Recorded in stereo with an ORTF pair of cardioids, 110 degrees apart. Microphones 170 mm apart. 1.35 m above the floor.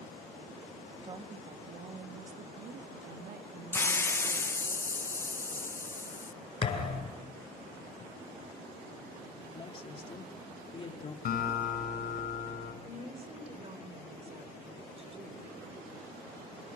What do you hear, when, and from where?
1.0 s a woman speaking: 25° right, 2 m; by 4.7 s 80° right, 3 m
3.7 s a hiss: 10° left, 0.6 m
6.6 s a thud: 30° left, 6 m
9.5 s a man speaking: 30° left, 3 m
11.2 s a guitar: 55° left, 6 m
12.8 s a woman speaking: 35° right, 5 m